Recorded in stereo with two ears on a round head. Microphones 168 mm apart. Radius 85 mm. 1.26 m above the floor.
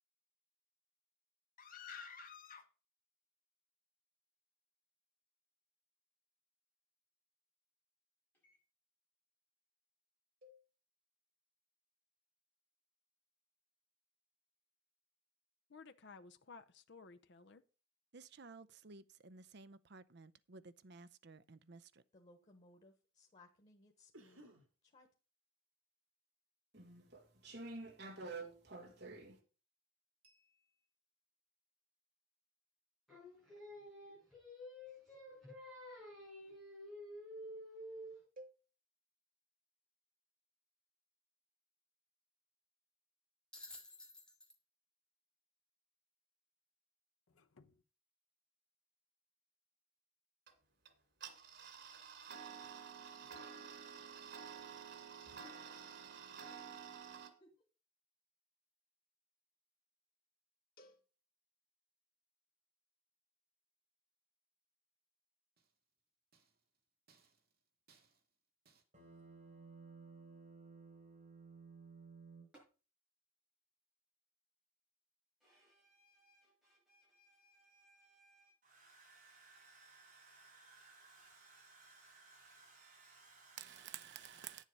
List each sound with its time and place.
1.6 s a scream: 50° left (ahead or behind), 1.7 m
8.3 s a microwave: 10° left (ahead or behind), 6 m
10.4 s a cowbell: 50° right (ahead or behind), 3 m
15.7 s a woman speaking: 60° left (ahead or behind), 0.7 m
18.1 s a woman speaking: 60° right (ahead or behind), 0.6 m
22.1 s a woman speaking: 40° left (ahead or behind), 1.3 m
24.1 s a cough: 85° right, 3.5 m
26.7 s chewing: 60° right (ahead or behind), 2 m
30.2 s a clink: 30° right (ahead or behind), 2 m
33.1 s singing: centre (ahead or behind), 7.5 m
38.4 s a cowbell: 45° right (ahead or behind), 0.8 m
43.5 s a bell: 5° left (ahead or behind), 1.9 m
47.3 s a squeak: 85° left, 0.8 m
50.5 s ticking: 60° right (ahead or behind), 2 m
57.4 s a giggle: 25° left (ahead or behind), 2.5 m
60.8 s a cowbell: 55° left (ahead or behind), 2.0 m
65.6 s a rattle: 50° right (ahead or behind), 1.8 m
68.9 s a piano: 40° right (ahead or behind), 3.5 m
72.5 s tapping: 5° right (ahead or behind), 6 m
75.4 s a violin: centre (ahead or behind), 6.5 m
78.6 s a hair dryer: 40° right (ahead or behind), 4.5 m
83.6 s frying: 60° right (ahead or behind), 0.5 m